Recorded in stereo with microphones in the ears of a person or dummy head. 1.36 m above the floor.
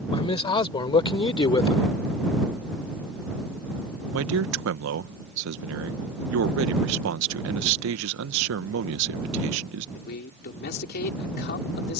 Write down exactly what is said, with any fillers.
Why, Miss Osborne, what can you do with him? My dear Twemlow, says Veneering, your ready response to Anastasia's unceremonious invitation is... We domesticate a cub of this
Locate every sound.
0.1 s a man speaking: 30° left (ahead or behind); by 1.9 s 25° left (ahead or behind)
4.1 s a man speaking: 80° right
9.9 s a man speaking: 55° left (ahead or behind)